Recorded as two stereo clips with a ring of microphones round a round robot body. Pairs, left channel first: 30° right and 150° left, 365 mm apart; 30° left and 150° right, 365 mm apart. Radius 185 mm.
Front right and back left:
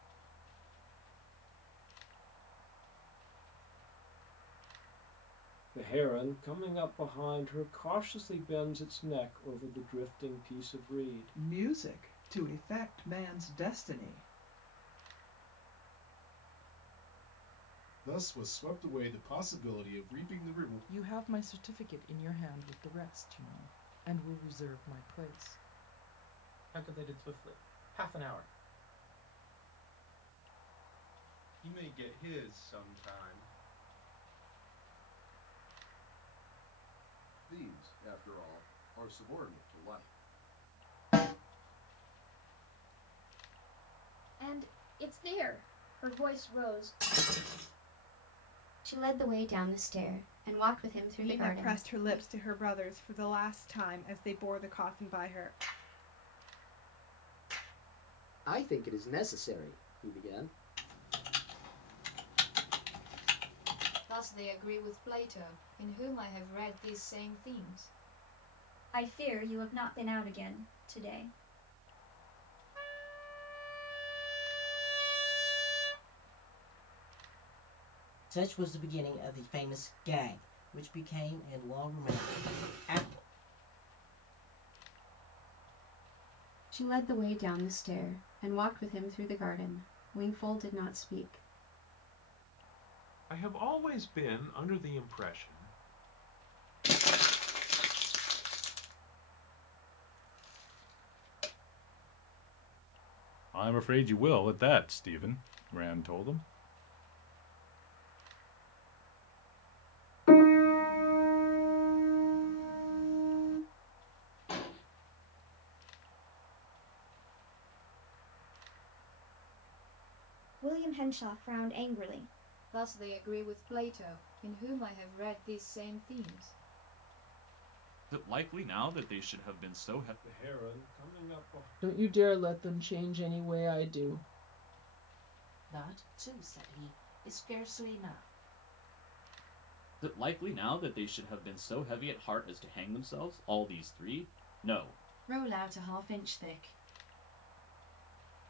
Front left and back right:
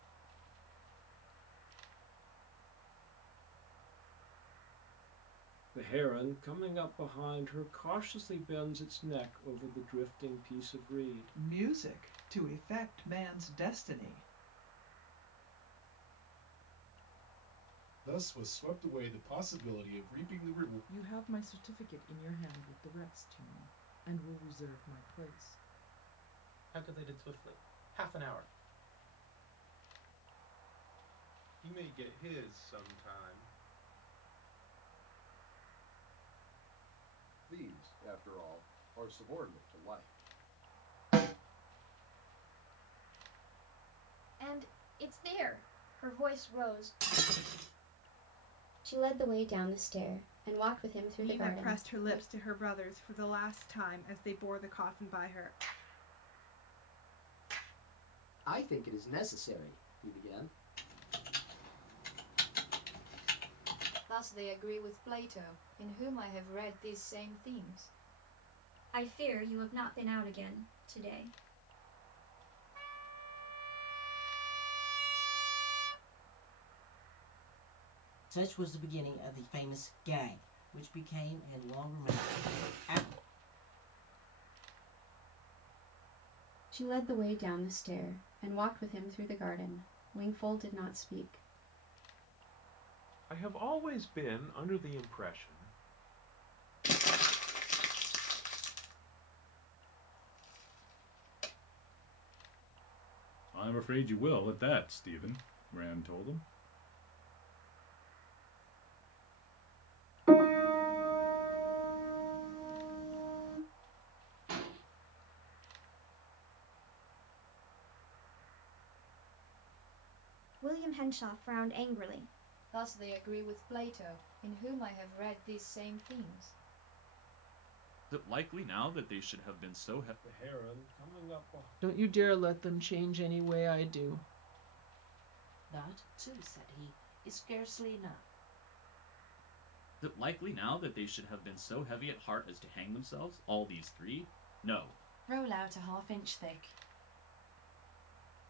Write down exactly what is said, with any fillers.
The heron, coming up behind her, cautiously bends its neck over the drifting piece of reed. Music to effect man's destiny. Thus was swept away the possibility of reaping the reward. You have my certificate in your hand with the rest, Huron, and will reserve my place. Calculated swiftly. Half an hour. He may get his sometime. These, after all, are subordinate to life. And it's there. Her voice rose. She led the way down the stair and walked with him through Lena the garden. Lena pressed her lips to her brother's for the last time as they bore the coffin by her. I think it is necessary, he began. Thus they agree with Plato, in whom I have read these same themes. I fear you have not been out again today. Such was the beginning of the famous gag, which became and long remained. She led the way down the stair and walked with him through the garden. Wingfold did not speak. I have always been under the impression I'm afraid you will at that, Stephen, Rand told him. William Henshaw frowned angrily. Thus they agree with Plato, in whom I have read these same themes. Is it likely now that they should have been so happy? The heron coming up behind. Don't you dare let them change any way I do. That, too, said he, is scarcely enough. Is it likely now that they should have been so heavy at heart as to hang themselves, all these three? No. Roll out a half inch thick.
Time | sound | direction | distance
5.8 | a man speaking | 105° right | 1.2 m
11.3 | a woman speaking | 110° right | 1.2 m
18.1 | a man speaking | 90° right | 2.5 m
20.9 | a woman speaking | 30° right | 0.7 m
26.7 | a man speaking | 125° right | 1.6 m
31.6 | a man speaking | 85° right | 1.7 m
37.5 | a man speaking | 80° right | 1.9 m
41.1 | a snare drum | 115° right | 1.2 m
44.4 | a woman speaking | 110° right | 1.6 m
47.0 | breaking glass | 125° right | 2.5 m
48.9 | a woman speaking | 135° left | 1.1 m
51.2 | a woman speaking | 15° left | 0.5 m
55.6 | a crack | 120° right | 1.4 m
58.5 | a man speaking | 20° left | 0.8 m
60.8 | typing on a keyboard | 25° right | 0.8 m
64.1 | a woman speaking | 90° right | 2.0 m
68.9 | a woman speaking | 110° right | 2 m
72.8 | a trumpet | 130° right | 1.3 m
78.3 | a man speaking | 25° left | 1.2 m
82.1 | a drawer | 160° right | 0.6 m
86.7 | a woman speaking | 75° right | 1.7 m
93.3 | a man speaking | 55° right | 0.9 m
96.8 | crumpling | 10° left | 0.7 m
103.5 | a man speaking | 25° right | 0.5 m
110.3 | a piano | 70° right | 1.7 m
114.5 | an explosion | 105° right | 2.0 m
120.6 | a woman speaking | 160° right | 0.7 m
122.7 | a woman speaking | 140° right | 1.5 m
128.1 | a man speaking | 165° left | 0.5 m
130.2 | a man speaking | 80° right | 1.8 m
131.8 | a woman speaking | 135° right | 0.6 m
135.7 | a woman speaking | 130° right | 1.7 m
140.0 | a man speaking | 35° left | 0.5 m
145.3 | a woman speaking | 155° right | 1.4 m